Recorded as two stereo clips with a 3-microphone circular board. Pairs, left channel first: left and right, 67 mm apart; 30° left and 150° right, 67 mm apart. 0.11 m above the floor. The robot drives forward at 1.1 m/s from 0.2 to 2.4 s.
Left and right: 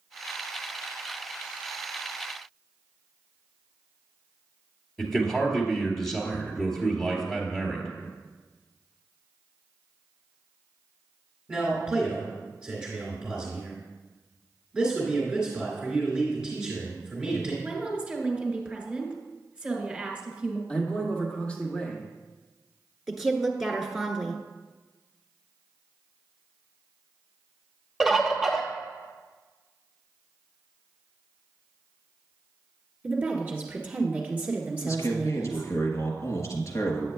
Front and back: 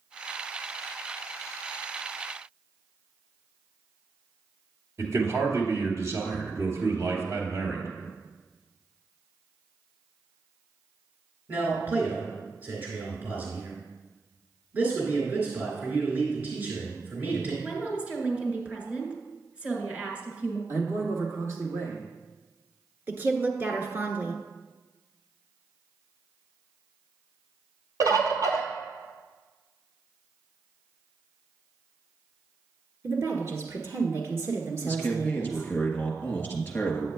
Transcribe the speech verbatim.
It can hardly be your desire to go through life unmarried. Now, Plato, said Tryon, pausing here, this would be a good spot for you to lead the teacher and for me to take... When will Mister Lincoln be president? Sylvia asked a few more... I'm going over Croxley Way. The kid looked at her fondly. The baggages pretend they consider themselves... These campaigns were carried on almost entirely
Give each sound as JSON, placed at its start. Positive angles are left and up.
{"t": 5.0, "sound": "a man speaking", "azimuth_deg": 180, "distance_m": 2.5}
{"t": 11.5, "sound": "a man speaking", "azimuth_deg": -150, "distance_m": 1.8}
{"t": 17.6, "sound": "a woman speaking", "azimuth_deg": -120, "distance_m": 1.3}
{"t": 20.7, "sound": "a man speaking", "azimuth_deg": 165, "distance_m": 2.5}
{"t": 23.1, "sound": "a woman speaking", "azimuth_deg": -170, "distance_m": 1.1}
{"t": 28.0, "sound": "a bird", "azimuth_deg": -175, "distance_m": 1.0}
{"t": 33.0, "sound": "a woman speaking", "azimuth_deg": -140, "distance_m": 1.6}
{"t": 34.8, "sound": "a man speaking", "azimuth_deg": 90, "distance_m": 1.8}